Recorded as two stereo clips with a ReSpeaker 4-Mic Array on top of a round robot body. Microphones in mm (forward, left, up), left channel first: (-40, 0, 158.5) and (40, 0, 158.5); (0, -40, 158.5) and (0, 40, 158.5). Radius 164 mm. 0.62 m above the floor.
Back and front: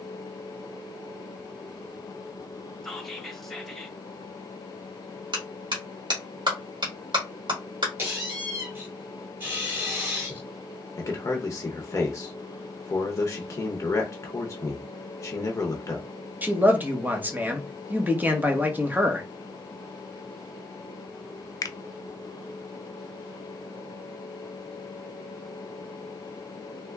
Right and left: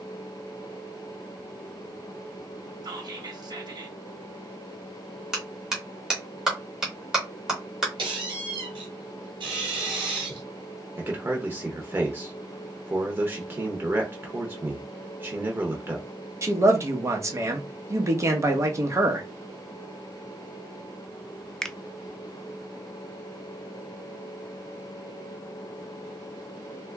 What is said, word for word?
I could hardly see her face, for though she came direct towards me, she never looked up. She loved you once, ma'am. You began by liking her.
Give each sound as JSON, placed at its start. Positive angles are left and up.
{"t": 2.8, "sound": "whispering", "azimuth_deg": 95, "distance_m": 1.3}
{"t": 5.3, "sound": "a clap", "azimuth_deg": 10, "distance_m": 1.8}
{"t": 8.0, "sound": "a squeak", "azimuth_deg": 65, "distance_m": 1.1}
{"t": 11.0, "sound": "a man speaking", "azimuth_deg": 145, "distance_m": 0.8}
{"t": 16.4, "sound": "a man speaking", "azimuth_deg": 60, "distance_m": 1.1}
{"t": 21.6, "sound": "a finger snap", "azimuth_deg": -170, "distance_m": 0.6}